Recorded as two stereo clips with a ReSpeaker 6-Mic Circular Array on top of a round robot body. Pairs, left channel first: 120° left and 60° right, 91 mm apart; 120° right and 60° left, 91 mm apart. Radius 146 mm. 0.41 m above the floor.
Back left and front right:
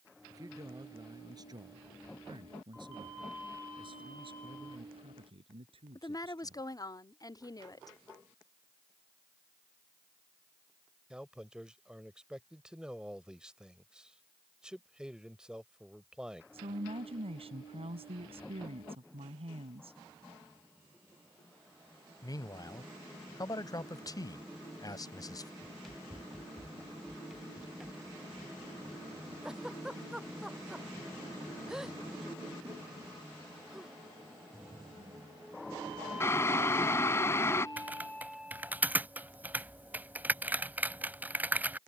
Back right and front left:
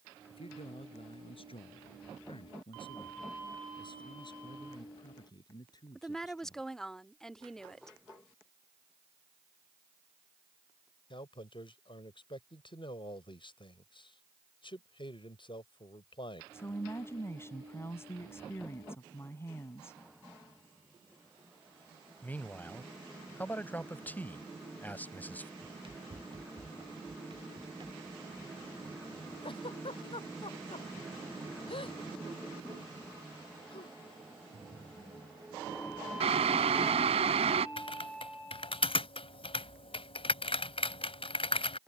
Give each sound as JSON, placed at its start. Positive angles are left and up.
{"t": 0.3, "sound": "a man speaking", "azimuth_deg": -115}
{"t": 6.0, "sound": "a woman speaking", "azimuth_deg": 155}
{"t": 11.1, "sound": "a man speaking", "azimuth_deg": -140}
{"t": 16.5, "sound": "a woman speaking", "azimuth_deg": -60}
{"t": 22.2, "sound": "a man speaking", "azimuth_deg": 170}
{"t": 25.6, "sound": "running footsteps", "azimuth_deg": 30}
{"t": 29.4, "sound": "a giggle", "azimuth_deg": -145}
{"t": 36.2, "sound": "boiling", "azimuth_deg": 55}
{"t": 37.8, "sound": "typing on a keyboard", "azimuth_deg": -135}